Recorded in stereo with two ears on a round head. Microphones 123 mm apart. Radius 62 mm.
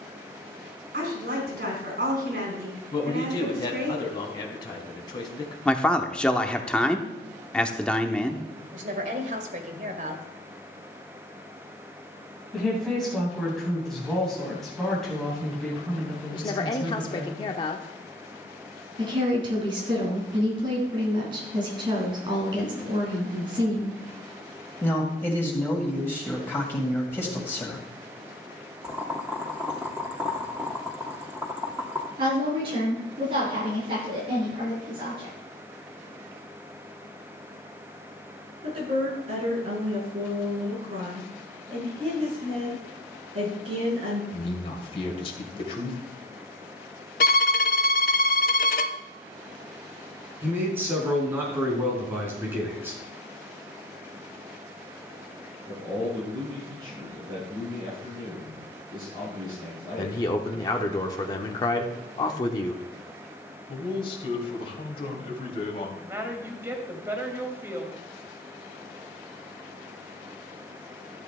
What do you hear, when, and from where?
0.9 s a woman speaking: 75° right (ahead or behind), 4 m
2.9 s a man speaking: 30° left (ahead or behind), 3 m
5.7 s a man speaking: 10° left (ahead or behind), 0.9 m
8.7 s a woman speaking: 60° right (ahead or behind), 2 m
12.5 s a woman speaking: 5° left (ahead or behind), 4 m
16.3 s a woman speaking: 35° left (ahead or behind), 0.8 m
19.0 s a woman speaking: 35° right (ahead or behind), 4.5 m
24.8 s a man speaking: 15° left (ahead or behind), 2 m
28.8 s boiling: 5° right (ahead or behind), 2 m
32.2 s a woman speaking: 40° right (ahead or behind), 7.5 m
38.6 s a woman speaking: 45° right (ahead or behind), 7 m
44.3 s a man speaking: 40° left (ahead or behind), 2.5 m
47.2 s a violin: 70° left (ahead or behind), 0.7 m
50.4 s a man speaking: 15° right (ahead or behind), 4.5 m
55.7 s a man speaking: 35° right (ahead or behind), 6.5 m
60.0 s a man speaking: 30° left (ahead or behind), 1.1 m
63.7 s a man speaking: 40° left (ahead or behind), 3 m
66.0 s a woman speaking: 15° right (ahead or behind), 2 m